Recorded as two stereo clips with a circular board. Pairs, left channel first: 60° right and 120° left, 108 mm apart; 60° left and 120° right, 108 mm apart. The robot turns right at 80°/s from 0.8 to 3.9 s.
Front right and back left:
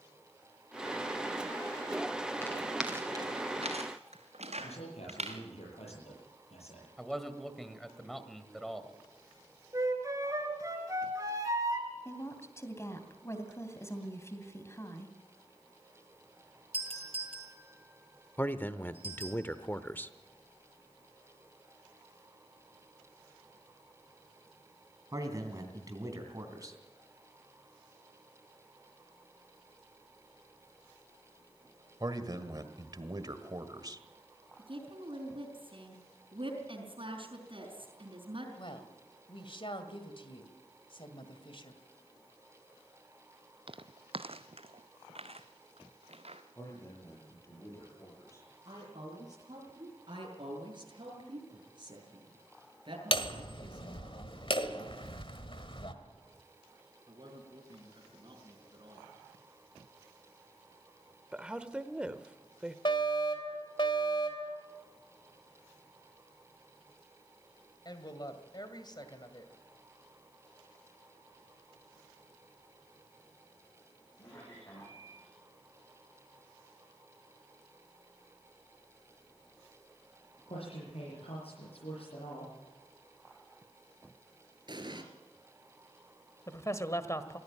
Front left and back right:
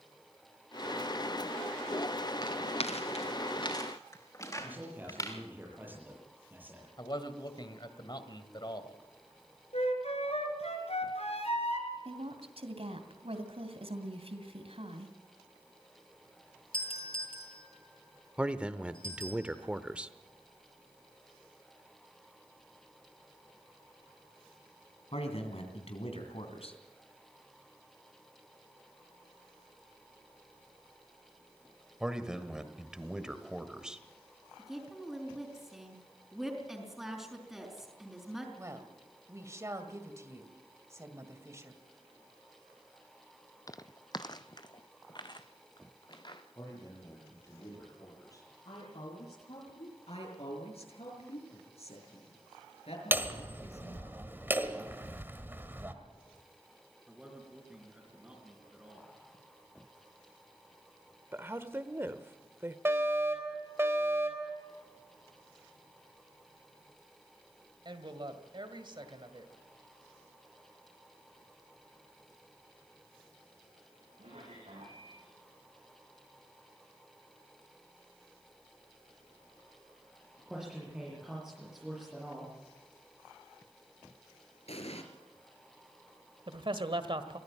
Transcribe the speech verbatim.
I wasn't looking at the mountain at all. They walked to the gap where the cliff is only a few feet high. Hardy then went into winter quarters. Hardy then went into winter quarters. Hardy then went into winter quarters. Give him a little whip, say. Whip and slash with this, and his mud. Well, we shall give it to you, said Mother Fisher. Hardy then went into winter quarters. I always tell him, I always tell him, said he. That much is I wasn't looking at the mountain at all. But how do they live? They... And will love every second of it. Question paid Constance worse than all. The professor left off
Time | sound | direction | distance
2.4 | footsteps | 5° left | 3.5 m
4.6 | a man speaking | 50° right | 8.5 m
7.0 | a man speaking | 30° left | 1.8 m
9.7 | a flute | 60° left | 3 m
12.1 | a woman speaking | 120° right | 2.5 m
16.7 | a doorbell | 95° left | 10 m
18.4 | a man speaking | 65° right | 0.8 m
25.1 | a man speaking | 65° left | 3 m
32.0 | a man speaking | 160° left | 1.7 m
34.6 | a woman speaking | 150° left | 4 m
38.6 | a woman speaking | 65° right | 2 m
43.7 | footsteps | 110° left | 0.7 m
46.5 | a man speaking | straight ahead | 9 m
48.6 | a woman speaking | 70° left | 7.5 m
50.1 | a woman speaking | 75° left | 7 m
53.1 | hammering | 55° right | 1.5 m
57.1 | a man speaking | 160° left | 4 m
61.3 | a woman speaking | 165° right | 1.1 m
62.9 | a fire alarm | 65° right | 3 m
67.8 | a woman speaking | 95° right | 2 m
74.2 | a man speaking | 110° right | 10 m
80.5 | a woman speaking | 35° right | 8 m
84.7 | an explosion | 75° left | 2.5 m
86.5 | a man speaking | 115° right | 1.3 m